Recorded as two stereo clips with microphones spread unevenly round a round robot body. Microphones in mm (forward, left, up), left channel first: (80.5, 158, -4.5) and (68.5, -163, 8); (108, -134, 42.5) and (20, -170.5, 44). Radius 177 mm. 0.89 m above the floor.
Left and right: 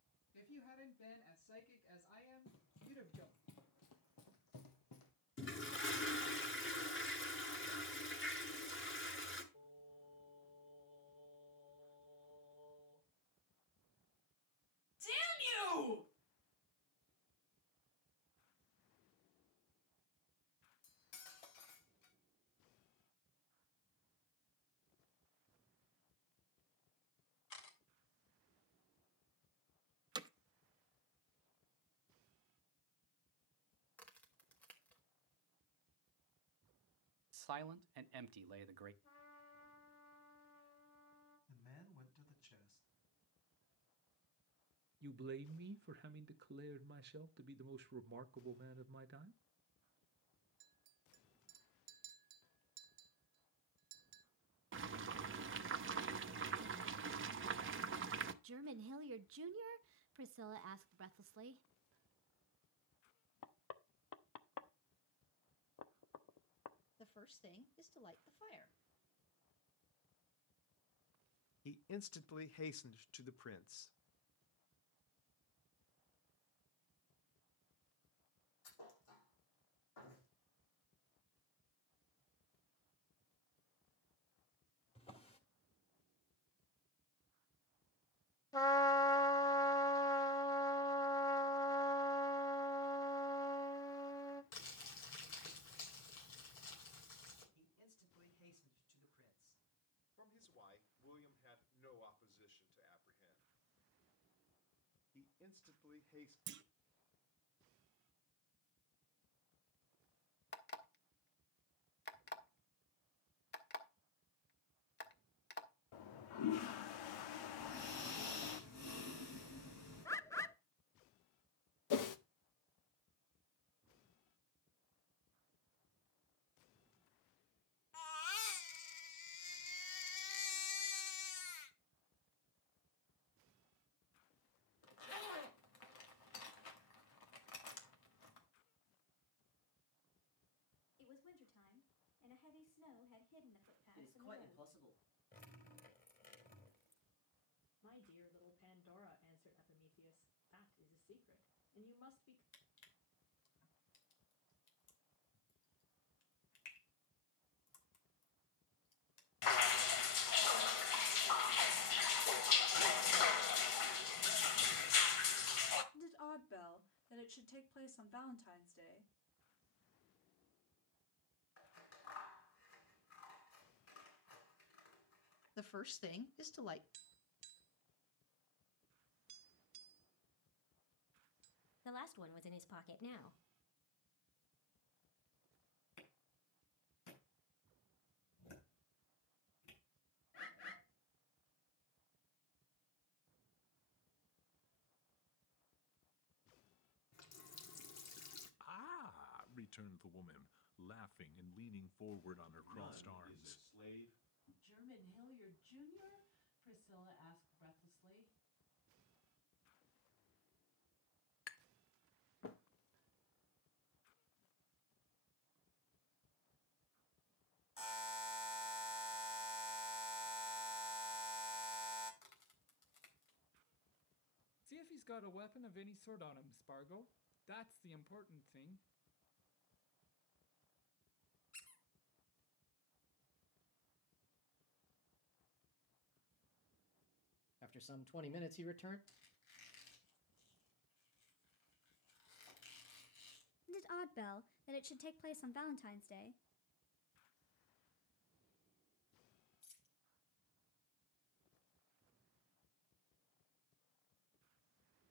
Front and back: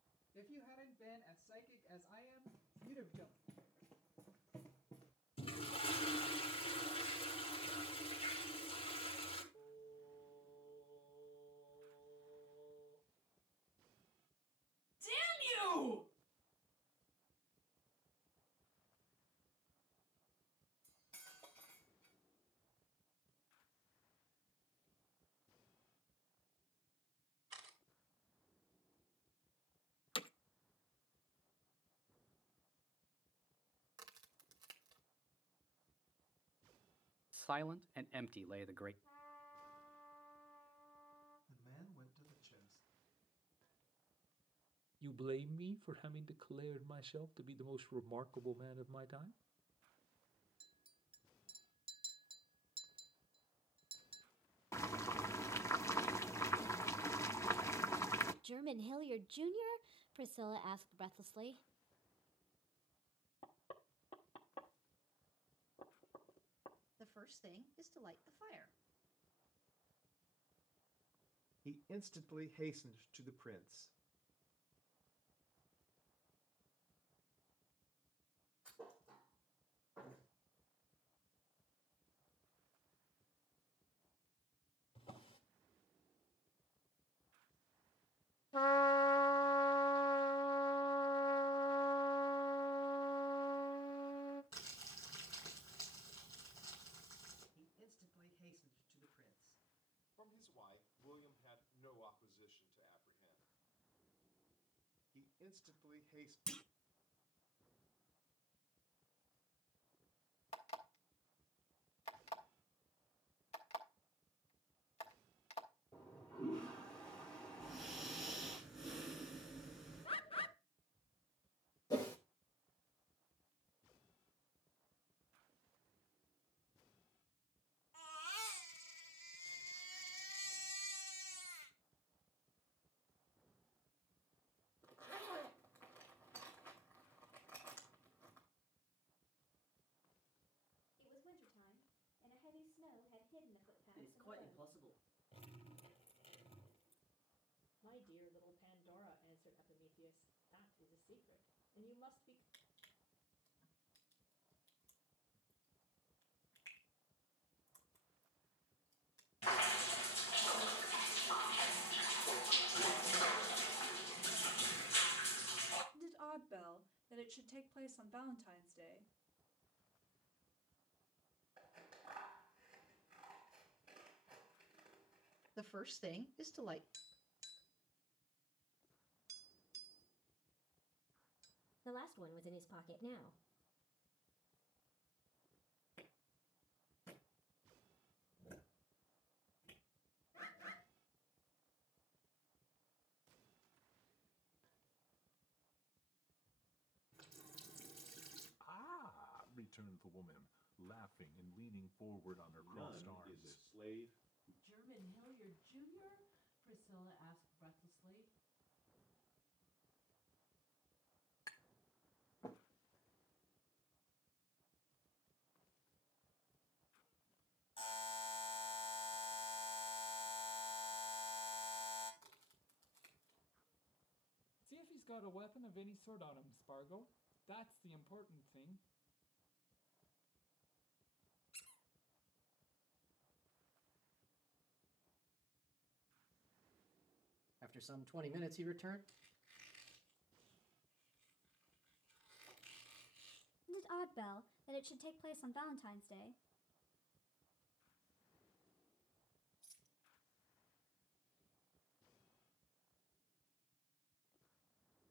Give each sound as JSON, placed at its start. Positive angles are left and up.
{"t": 0.3, "sound": "a woman speaking", "azimuth_deg": 105, "distance_m": 9.0}
{"t": 2.5, "sound": "running footsteps", "azimuth_deg": 140, "distance_m": 1.3}
{"t": 5.4, "sound": "a toilet flushing", "azimuth_deg": 35, "distance_m": 5.0}
{"t": 9.5, "sound": "singing", "azimuth_deg": 70, "distance_m": 6.5}
{"t": 15.0, "sound": "a shout", "azimuth_deg": 100, "distance_m": 5.0}
{"t": 20.8, "sound": "cutlery clinking", "azimuth_deg": 95, "distance_m": 2.0}
{"t": 27.5, "sound": "a camera shutter", "azimuth_deg": 130, "distance_m": 3.0}
{"t": 30.1, "sound": "hammering", "azimuth_deg": -15, "distance_m": 0.7}
{"t": 34.0, "sound": "a crack", "azimuth_deg": 170, "distance_m": 0.9}
{"t": 37.3, "sound": "a man speaking", "azimuth_deg": -80, "distance_m": 0.9}
{"t": 39.0, "sound": "a trumpet", "azimuth_deg": 105, "distance_m": 5.0}
{"t": 41.5, "sound": "a man speaking", "azimuth_deg": 75, "distance_m": 7.0}
{"t": 45.0, "sound": "a man speaking", "azimuth_deg": -150, "distance_m": 0.7}
{"t": 50.6, "sound": "a clink", "azimuth_deg": -125, "distance_m": 1.1}
{"t": 54.7, "sound": "boiling", "azimuth_deg": -40, "distance_m": 0.9}
{"t": 58.4, "sound": "a woman speaking", "azimuth_deg": -145, "distance_m": 0.5}
{"t": 63.4, "sound": "knocking", "azimuth_deg": 55, "distance_m": 0.9}
{"t": 67.0, "sound": "a woman speaking", "azimuth_deg": 150, "distance_m": 1.0}
{"t": 71.7, "sound": "a man speaking", "azimuth_deg": 130, "distance_m": 0.5}
{"t": 78.6, "sound": "a thud", "azimuth_deg": 115, "distance_m": 7.0}
{"t": 85.0, "sound": "a drawer", "azimuth_deg": 15, "distance_m": 2.0}
{"t": 88.5, "sound": "a trumpet", "azimuth_deg": 10, "distance_m": 0.9}
{"t": 94.5, "sound": "crumpling", "azimuth_deg": 85, "distance_m": 8.5}
{"t": 97.5, "sound": "a man speaking", "azimuth_deg": 120, "distance_m": 8.0}
{"t": 100.2, "sound": "a man speaking", "azimuth_deg": 35, "distance_m": 2.5}
{"t": 105.1, "sound": "a man speaking", "azimuth_deg": 170, "distance_m": 1.4}
{"t": 106.5, "sound": "a clunk", "azimuth_deg": -55, "distance_m": 1.0}
{"t": 110.5, "sound": "an alarm clock", "azimuth_deg": 30, "distance_m": 1.4}
{"t": 115.9, "sound": "a toilet flushing", "azimuth_deg": 100, "distance_m": 0.6}
{"t": 117.6, "sound": "breathing", "azimuth_deg": 130, "distance_m": 6.5}
{"t": 120.0, "sound": "a bird", "azimuth_deg": 5, "distance_m": 0.7}
{"t": 121.9, "sound": "a whoosh", "azimuth_deg": 75, "distance_m": 0.9}
{"t": 127.9, "sound": "a baby crying", "azimuth_deg": 55, "distance_m": 1.3}
{"t": 134.8, "sound": "a zipper", "azimuth_deg": 100, "distance_m": 1.9}
{"t": 141.0, "sound": "a woman speaking", "azimuth_deg": 65, "distance_m": 3.5}
{"t": 143.9, "sound": "a man speaking", "azimuth_deg": 110, "distance_m": 6.0}
{"t": 145.3, "sound": "dripping", "azimuth_deg": 25, "distance_m": 5.0}
{"t": 147.8, "sound": "a woman speaking", "azimuth_deg": 50, "distance_m": 3.0}
{"t": 152.5, "sound": "crushing", "azimuth_deg": 95, "distance_m": 3.0}
{"t": 159.4, "sound": "dripping", "azimuth_deg": 65, "distance_m": 1.5}
{"t": 165.9, "sound": "a woman speaking", "azimuth_deg": 140, "distance_m": 2.5}
{"t": 171.6, "sound": "scissors", "azimuth_deg": 140, "distance_m": 4.0}
{"t": 175.6, "sound": "a woman speaking", "azimuth_deg": 110, "distance_m": 0.9}
{"t": 176.9, "sound": "tapping", "azimuth_deg": -105, "distance_m": 1.0}
{"t": 181.8, "sound": "a woman speaking", "azimuth_deg": 75, "distance_m": 1.1}
{"t": 186.0, "sound": "a clap", "azimuth_deg": 100, "distance_m": 6.0}
{"t": 190.3, "sound": "a bird", "azimuth_deg": 90, "distance_m": 8.5}
{"t": 197.1, "sound": "a running tap", "azimuth_deg": 140, "distance_m": 1.3}
{"t": 198.6, "sound": "a man speaking", "azimuth_deg": 60, "distance_m": 0.6}
{"t": 202.6, "sound": "a man speaking", "azimuth_deg": 110, "distance_m": 7.5}
{"t": 204.6, "sound": "a woman speaking", "azimuth_deg": 95, "distance_m": 8.0}
{"t": 211.5, "sound": "tapping", "azimuth_deg": 60, "distance_m": 1.0}
{"t": 217.8, "sound": "a buzzer", "azimuth_deg": 15, "distance_m": 3.0}
{"t": 222.2, "sound": "a crack", "azimuth_deg": 80, "distance_m": 3.5}
{"t": 224.7, "sound": "a man speaking", "azimuth_deg": 30, "distance_m": 0.9}
{"t": 231.5, "sound": "a squeak", "azimuth_deg": 20, "distance_m": 4.0}
{"t": 237.6, "sound": "a man speaking", "azimuth_deg": 150, "distance_m": 1.1}
{"t": 239.1, "sound": "a squeak", "azimuth_deg": 115, "distance_m": 4.0}
{"t": 243.7, "sound": "a woman speaking", "azimuth_deg": 35, "distance_m": 0.7}
{"t": 249.6, "sound": "a dropped coin", "azimuth_deg": 65, "distance_m": 6.0}